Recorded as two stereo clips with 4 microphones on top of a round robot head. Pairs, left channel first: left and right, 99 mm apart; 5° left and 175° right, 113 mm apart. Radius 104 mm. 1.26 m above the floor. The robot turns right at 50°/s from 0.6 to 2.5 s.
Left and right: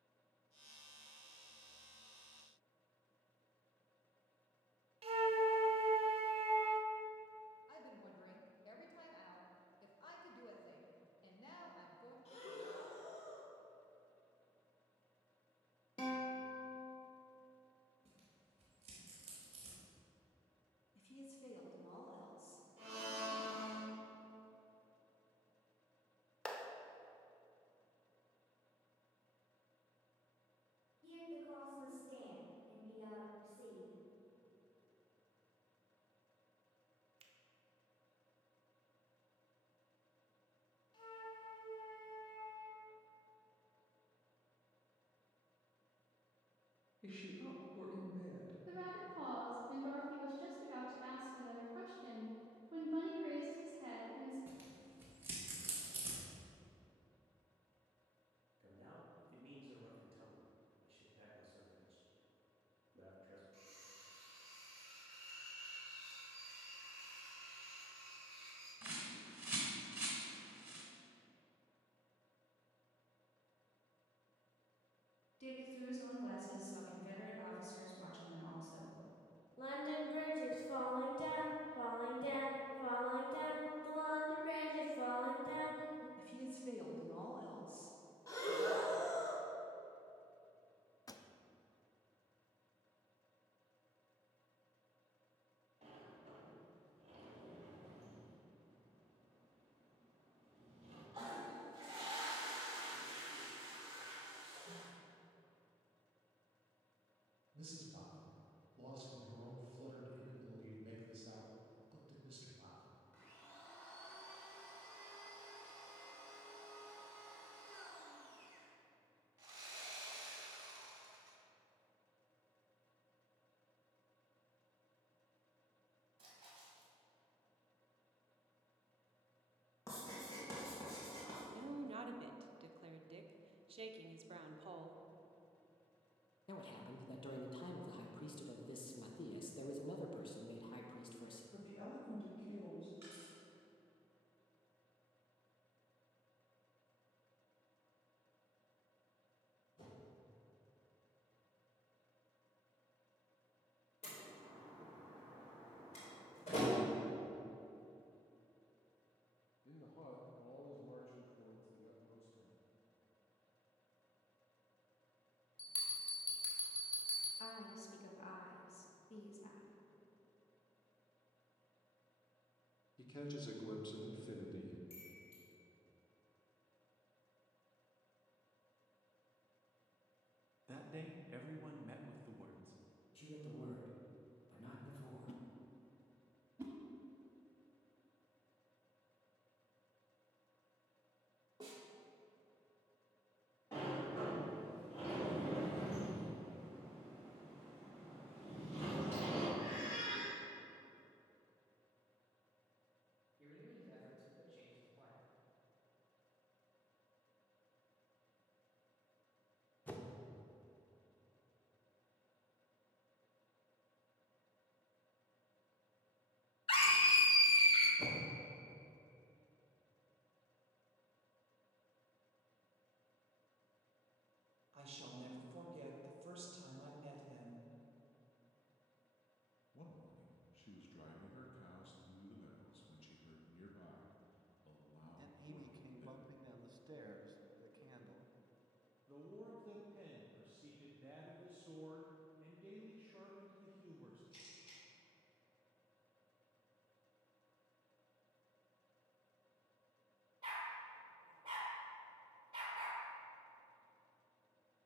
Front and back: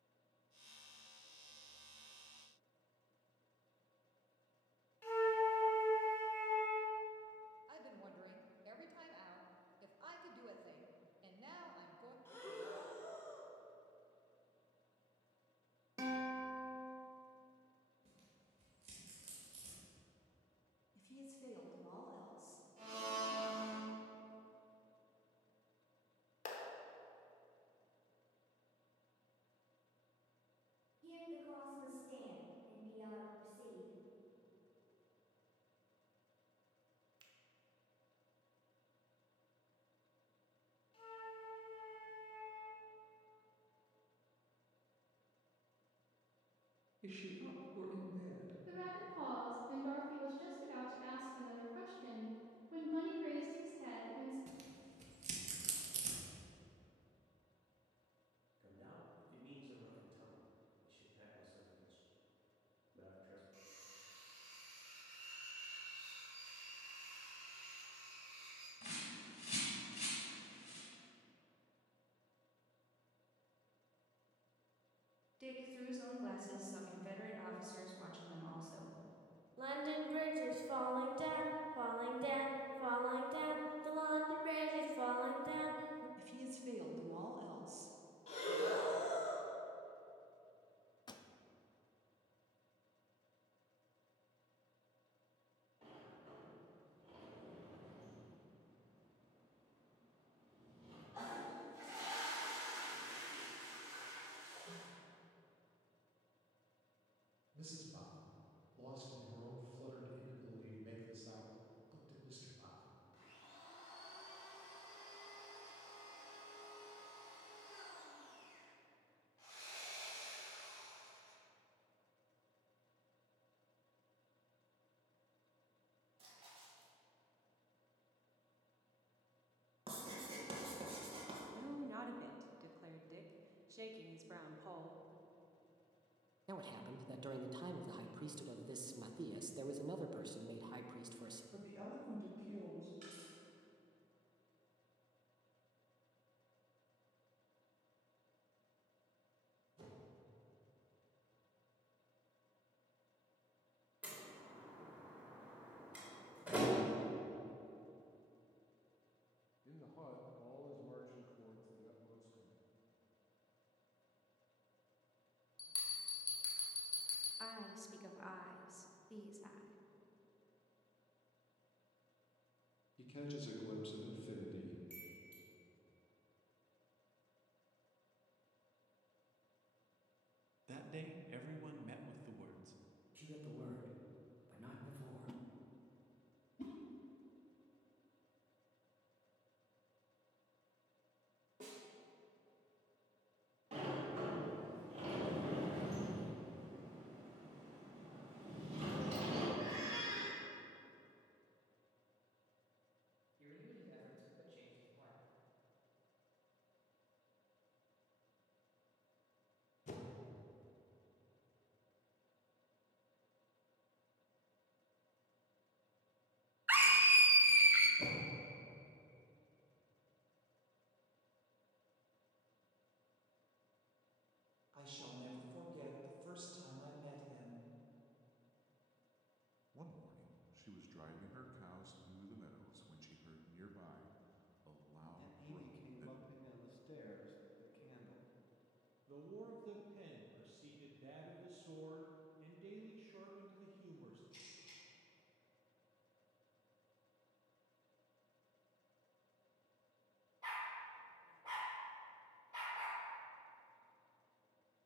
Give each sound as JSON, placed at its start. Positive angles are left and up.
{"t": 5.0, "sound": "a flute", "azimuth_deg": -70, "distance_m": 0.5}
{"t": 7.7, "sound": "a woman speaking", "azimuth_deg": 140, "distance_m": 0.8}
{"t": 12.2, "sound": "breathing", "azimuth_deg": 75, "distance_m": 0.8}
{"t": 16.0, "sound": "a guitar", "azimuth_deg": 135, "distance_m": 0.7}
{"t": 18.1, "sound": "tearing paper", "azimuth_deg": -130, "distance_m": 1.2}
{"t": 20.9, "sound": "a woman speaking", "azimuth_deg": 70, "distance_m": 1.1}
{"t": 22.8, "sound": "a blender", "azimuth_deg": -170, "distance_m": 2.5}
{"t": 26.4, "sound": "a clap", "azimuth_deg": 5, "distance_m": 0.7}
{"t": 31.0, "sound": "a woman speaking", "azimuth_deg": -155, "distance_m": 2.5}
{"t": 37.2, "sound": "a finger snap", "azimuth_deg": -120, "distance_m": 0.6}
{"t": 40.9, "sound": "a flute", "azimuth_deg": 45, "distance_m": 1.0}
{"t": 47.0, "sound": "a woman speaking", "azimuth_deg": 170, "distance_m": 1.4}
{"t": 48.7, "sound": "a woman speaking", "azimuth_deg": -150, "distance_m": 0.9}
{"t": 54.5, "sound": "tearing paper", "azimuth_deg": -165, "distance_m": 1.0}
{"t": 58.6, "sound": "a man speaking", "azimuth_deg": -130, "distance_m": 2.0}
{"t": 63.5, "sound": "cutlery clinking", "azimuth_deg": 175, "distance_m": 1.6}
{"t": 68.8, "sound": "a bird", "azimuth_deg": -20, "distance_m": 1.1}
{"t": 75.4, "sound": "a woman speaking", "azimuth_deg": 105, "distance_m": 2.0}
{"t": 79.6, "sound": "singing", "azimuth_deg": 140, "distance_m": 0.6}
{"t": 86.2, "sound": "a woman speaking", "azimuth_deg": 165, "distance_m": 1.0}
{"t": 88.3, "sound": "breathing", "azimuth_deg": 30, "distance_m": 0.9}
{"t": 91.1, "sound": "a pop", "azimuth_deg": 45, "distance_m": 0.5}
{"t": 95.8, "sound": "a sliding door", "azimuth_deg": -120, "distance_m": 1.0}
{"t": 101.1, "sound": "a toilet flushing", "azimuth_deg": -120, "distance_m": 0.9}
{"t": 107.5, "sound": "a man speaking", "azimuth_deg": -130, "distance_m": 1.5}
{"t": 113.1, "sound": "a blender", "azimuth_deg": 20, "distance_m": 1.1}
{"t": 119.4, "sound": "sawing", "azimuth_deg": -60, "distance_m": 0.9}
{"t": 126.2, "sound": "a splash", "azimuth_deg": -135, "distance_m": 1.9}
{"t": 129.9, "sound": "writing", "azimuth_deg": 150, "distance_m": 1.6}
{"t": 131.5, "sound": "a woman speaking", "azimuth_deg": -110, "distance_m": 0.5}
{"t": 136.5, "sound": "a man speaking", "azimuth_deg": 130, "distance_m": 0.6}
{"t": 141.5, "sound": "a woman speaking", "azimuth_deg": 120, "distance_m": 1.6}
{"t": 143.0, "sound": "a dropped coin", "azimuth_deg": -165, "distance_m": 2.0}
{"t": 149.8, "sound": "a whoosh", "azimuth_deg": 145, "distance_m": 1.6}
{"t": 154.0, "sound": "a door slam", "azimuth_deg": 105, "distance_m": 2.0}
{"t": 159.7, "sound": "a man speaking", "azimuth_deg": 65, "distance_m": 0.6}
{"t": 165.6, "sound": "a bell", "azimuth_deg": 55, "distance_m": 1.5}
{"t": 167.4, "sound": "a woman speaking", "azimuth_deg": 95, "distance_m": 0.9}
{"t": 173.0, "sound": "a man speaking", "azimuth_deg": 45, "distance_m": 1.1}
{"t": 174.9, "sound": "a chime", "azimuth_deg": 85, "distance_m": 2.5}
{"t": 180.7, "sound": "a man speaking", "azimuth_deg": -165, "distance_m": 0.6}
{"t": 183.2, "sound": "a man speaking", "azimuth_deg": 110, "distance_m": 1.7}
{"t": 185.3, "sound": "a whoosh", "azimuth_deg": 100, "distance_m": 0.6}
{"t": 186.6, "sound": "a whoosh", "azimuth_deg": -30, "distance_m": 0.8}
{"t": 191.6, "sound": "a snare drum", "azimuth_deg": -160, "distance_m": 1.2}
{"t": 193.7, "sound": "a sliding door", "azimuth_deg": 160, "distance_m": 2.0}
{"t": 199.6, "sound": "a squeak", "azimuth_deg": 130, "distance_m": 1.8}
{"t": 203.4, "sound": "a man speaking", "azimuth_deg": -175, "distance_m": 2.0}
{"t": 209.9, "sound": "a whoosh", "azimuth_deg": 15, "distance_m": 0.6}
{"t": 216.7, "sound": "a scream", "azimuth_deg": 115, "distance_m": 1.1}
{"t": 218.0, "sound": "a whoosh", "azimuth_deg": 20, "distance_m": 0.7}
{"t": 224.7, "sound": "a woman speaking", "azimuth_deg": -120, "distance_m": 0.9}
{"t": 229.7, "sound": "a man speaking", "azimuth_deg": 125, "distance_m": 0.5}
{"t": 235.2, "sound": "a man speaking", "azimuth_deg": -40, "distance_m": 0.7}
{"t": 239.1, "sound": "a man speaking", "azimuth_deg": -165, "distance_m": 0.5}
{"t": 244.3, "sound": "a camera shutter", "azimuth_deg": 55, "distance_m": 2.5}
{"t": 250.4, "sound": "a dog barking", "azimuth_deg": -120, "distance_m": 1.0}